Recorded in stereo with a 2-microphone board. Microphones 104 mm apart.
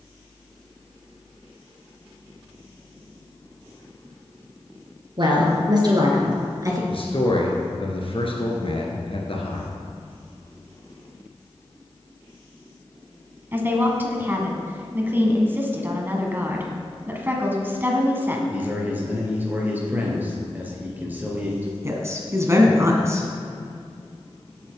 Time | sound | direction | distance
5.2 | a woman speaking | 50° right (ahead or behind) | 3 m
6.9 | a man speaking | 65° left (ahead or behind) | 2.5 m
13.5 | a woman speaking | 20° right (ahead or behind) | 1.7 m
18.5 | a man speaking | 20° right (ahead or behind) | 3 m
21.8 | a woman speaking | 25° right (ahead or behind) | 1.9 m